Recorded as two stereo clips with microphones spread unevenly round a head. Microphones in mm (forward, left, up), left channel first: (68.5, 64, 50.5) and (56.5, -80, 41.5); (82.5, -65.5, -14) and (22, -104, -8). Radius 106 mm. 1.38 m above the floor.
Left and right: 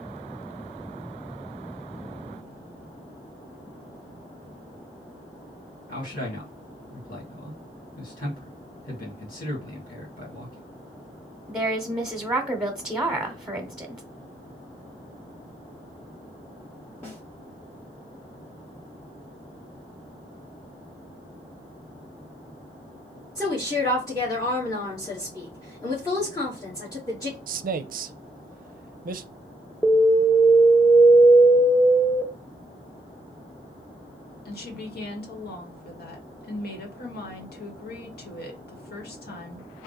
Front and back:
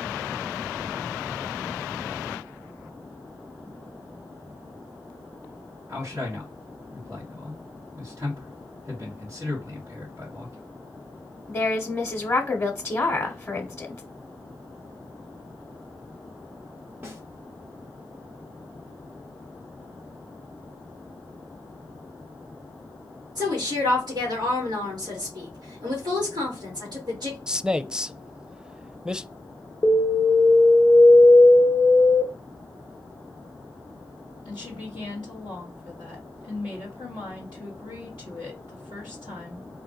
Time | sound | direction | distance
5.9 | a man speaking | 130° left | 1.9 m
11.5 | a woman speaking | 15° right | 1.1 m
17.0 | a snare drum | 160° left | 1.0 m
23.4 | a woman speaking | 155° left | 2 m
27.5 | a man speaking | 70° right | 0.5 m
29.8 | an alarm | 5° right | 0.7 m
34.5 | a woman speaking | 90° left | 1.4 m